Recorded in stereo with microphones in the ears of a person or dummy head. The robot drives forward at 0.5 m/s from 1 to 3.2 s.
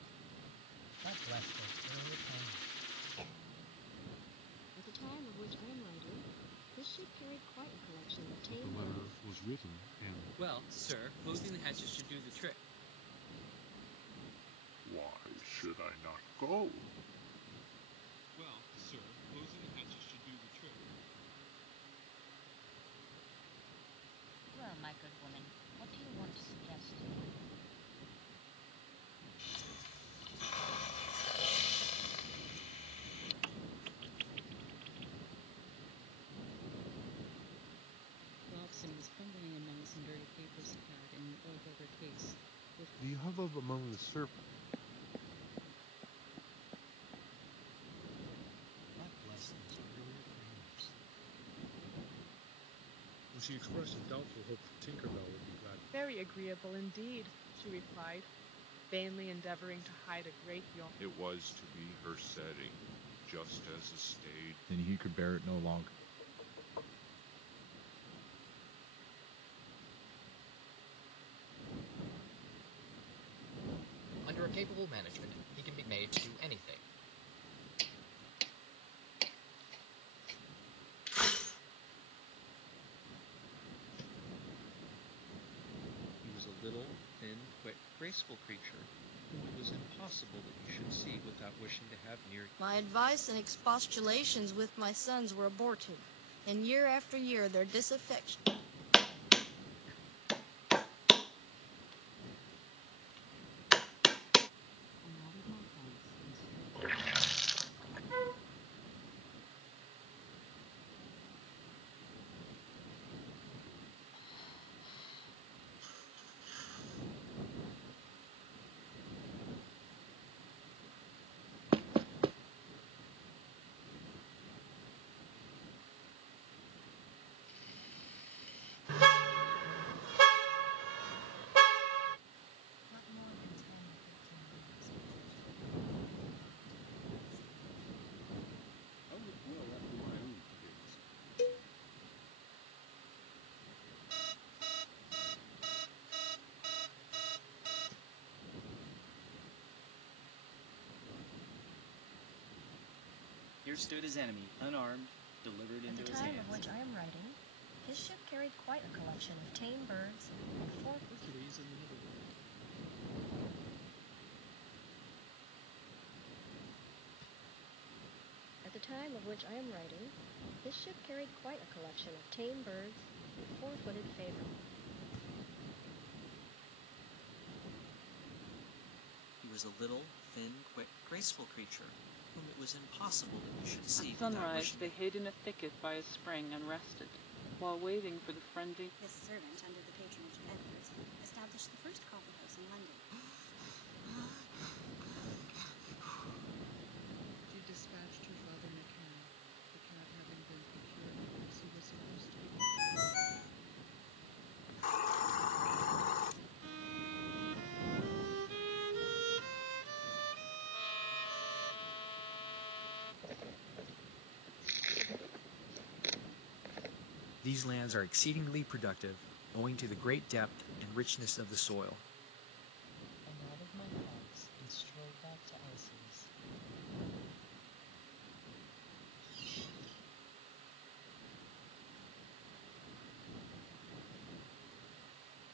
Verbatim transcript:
God bless her. They're okay. At the time of which I am writing, this ship carried quite a collection of tame birds. The letter was written in... Well, sir, closing the hatches should do the trick. Why should I not go? Well, sir, closing the hatches should do the trick. Well, my good woman, what do you want to suggest? Robson was fumbling among some dirty papers he had in an old-leather case. With the hubbub among the serpents. God bless those earlier trainers. When she expressed a doubtful hope that Tinkerbell would be glad. Very agreeable indeed, she replied, vainly endeavoring to hide a great yawn. It was to be her setting, just as a stage. Then he could bear it no longer. Under a capable management, he can be made to do anything. He was a little, thin, quick, graceful creature, whom it was impossible that you should see without wishing to have near you. My advice and expostulations with my sons were abortive, and year after year their disaffection... Here stood his enemy, unarmed, delivered into his hands. At the time of which I am writing, his ship carried quite a collection of tame birds and four... Hercules in the Netherworld. At the time of which I am writing, his ship carried quite a collection of tame birds and four-footed favor. He was a little, thin, quick, graceful creature, whom it was impossible that you should see. At sunrise, they hid in a thicket by a spring and rested, while waiting for the friendly... This servant, under the patronage of Edwards, established the first coffee house in London. She dispatched her father in a cab, the cab having been procured as he was supposed to be. These lands are exceedingly productive, owing to the great depth and richness of the soil. I nodded my thanks and strolled back to Elsie's.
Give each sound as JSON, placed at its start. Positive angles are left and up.
{"t": 1.0, "sound": "a man speaking", "side_deg": -75}
{"t": 3.2, "sound": "a clunk", "side_deg": -10}
{"t": 4.8, "sound": "a woman speaking", "side_deg": 25}
{"t": 8.5, "sound": "a man speaking", "side_deg": 25}
{"t": 10.4, "sound": "a man speaking", "side_deg": -60}
{"t": 14.8, "sound": "a man speaking", "side_deg": -80}
{"t": 18.4, "sound": "a man speaking", "side_deg": -40}
{"t": 24.5, "sound": "a woman speaking", "side_deg": 5}
{"t": 29.4, "sound": "a hiss", "side_deg": 35}
{"t": 33.4, "sound": "a crack", "side_deg": -70}
{"t": 38.5, "sound": "a woman speaking", "side_deg": -45}
{"t": 43.0, "sound": "a man speaking", "side_deg": 15}
{"t": 44.4, "sound": "knocking", "side_deg": 5}
{"t": 49.0, "sound": "a man speaking", "side_deg": -55}
{"t": 53.3, "sound": "a man speaking", "side_deg": -65}
{"t": 55.9, "sound": "a woman speaking", "side_deg": -10}
{"t": 61.0, "sound": "a man speaking", "side_deg": -15}
{"t": 64.7, "sound": "a man speaking", "side_deg": -70}
{"t": 66.0, "sound": "knocking", "side_deg": 85}
{"t": 74.2, "sound": "a man speaking", "side_deg": -70}
{"t": 76.2, "sound": "chopping", "side_deg": -30}
{"t": 81.1, "sound": "a dropped coin", "side_deg": 5}
{"t": 84.0, "sound": "footsteps", "side_deg": 45}
{"t": 86.2, "sound": "a man speaking", "side_deg": 10}
{"t": 92.6, "sound": "a woman speaking", "side_deg": -80}
{"t": 98.5, "sound": "hammering", "side_deg": 0}
{"t": 105.0, "sound": "a woman speaking", "side_deg": 20}
{"t": 106.8, "sound": "a running tap", "side_deg": 0}
{"t": 108.1, "sound": "a flute", "side_deg": -15}
{"t": 114.1, "sound": "breathing", "side_deg": 25}
{"t": 115.8, "sound": "dishes clattering", "side_deg": -90}
{"t": 121.7, "sound": "knocking", "side_deg": -25}
{"t": 127.5, "sound": "keys jangling", "side_deg": 10}
{"t": 128.9, "sound": "a car horn", "side_deg": -70}
{"t": 132.9, "sound": "a woman speaking", "side_deg": 70}
{"t": 139.1, "sound": "a man speaking", "side_deg": 40}
{"t": 141.4, "sound": "a cowbell", "side_deg": 60}
{"t": 144.1, "sound": "an alarm", "side_deg": -50}
{"t": 147.9, "sound": "footsteps", "side_deg": -50}
{"t": 153.7, "sound": "a man speaking", "side_deg": -75}
{"t": 155.9, "sound": "a woman speaking", "side_deg": -70}
{"t": 161.1, "sound": "a man speaking", "side_deg": -45}
{"t": 167.2, "sound": "a whoosh", "side_deg": 55}
{"t": 168.6, "sound": "a woman speaking", "side_deg": -5}
{"t": 175.1, "sound": "an explosion", "side_deg": 80}
{"t": 179.4, "sound": "a man speaking", "side_deg": 85}
{"t": 184.0, "sound": "a woman speaking", "side_deg": 5}
{"t": 189.0, "sound": "a woman speaking", "side_deg": -70}
{"t": 193.1, "sound": "breathing", "side_deg": -85}
{"t": 197.5, "sound": "a woman speaking", "side_deg": -75}
{"t": 202.6, "sound": "a ringtone", "side_deg": 85}
{"t": 204.7, "sound": "a hiss", "side_deg": 40}
{"t": 206.6, "sound": "a violin", "side_deg": -80}
{"t": 210.7, "sound": "a trumpet", "side_deg": 25}
{"t": 213.2, "sound": "a splash", "side_deg": -10}
{"t": 217.4, "sound": "a man speaking", "side_deg": 65}
{"t": 223.3, "sound": "a woman speaking", "side_deg": 35}
{"t": 229.2, "sound": "a squeak", "side_deg": -90}